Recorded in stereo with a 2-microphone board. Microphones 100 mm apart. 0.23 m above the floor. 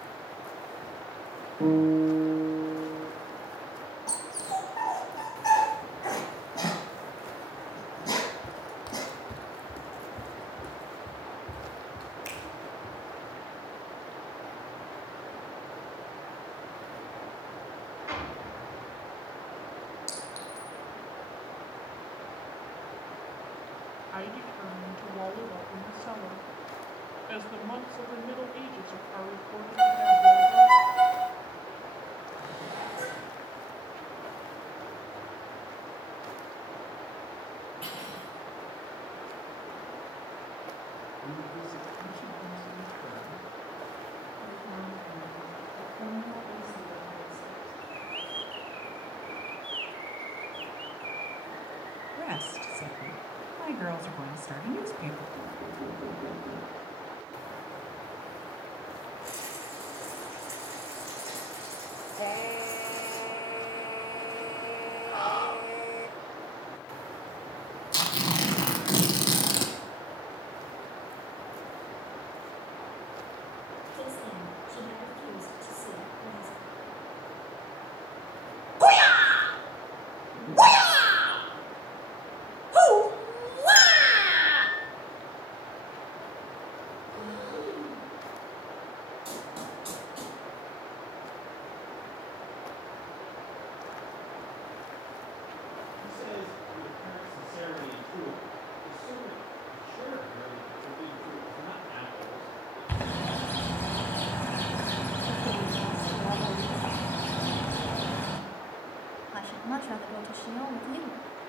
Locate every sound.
1.6 s a guitar: 75° right (ahead or behind), 6.5 m
4.1 s a dog barking: 45° left (ahead or behind), 2 m
8.4 s footsteps: 25° left (ahead or behind), 0.6 m; by 13.2 s 50° left (ahead or behind), 2.5 m
12.2 s a finger snap: 30° right (ahead or behind), 3.5 m
18.1 s an explosion: 30° right (ahead or behind), 3.5 m
20.1 s a clink: 30° left (ahead or behind), 1.9 m
24.1 s a woman speaking: 15° right (ahead or behind), 1.0 m
29.8 s a violin: 10° right (ahead or behind), 0.7 m
32.4 s dishes clattering: 75° right (ahead or behind), 8 m
37.8 s cutlery clinking: 75° right (ahead or behind), 8.5 m
41.2 s a man speaking: 55° left (ahead or behind), 2.5 m
44.4 s a woman speaking: 70° right (ahead or behind), 7 m
47.8 s a bird: 70° right (ahead or behind), 1.0 m
52.2 s a woman speaking: 25° right (ahead or behind), 1.0 m
55.4 s knocking: 75° right (ahead or behind), 5.5 m
59.2 s a rattle: 80° right, 9 m
62.2 s singing: 40° left (ahead or behind), 0.8 m
65.1 s a scream: 50° left (ahead or behind), 2.5 m
67.9 s tearing paper: 45° left (ahead or behind), 1.5 m
73.9 s a woman speaking: 75° left (ahead or behind), 5 m
78.8 s a shout: 25° right (ahead or behind), 1.5 m
83.8 s a bell: 15° right (ahead or behind), 2.5 m
87.0 s breathing: 70° right (ahead or behind), 6 m
89.2 s running footsteps: 70° right (ahead or behind), 6.5 m
96.0 s a man speaking: 65° right (ahead or behind), 4.5 m
102.9 s a bird: 20° left (ahead or behind), 1.2 m
109.3 s a woman speaking: 20° left (ahead or behind), 1.0 m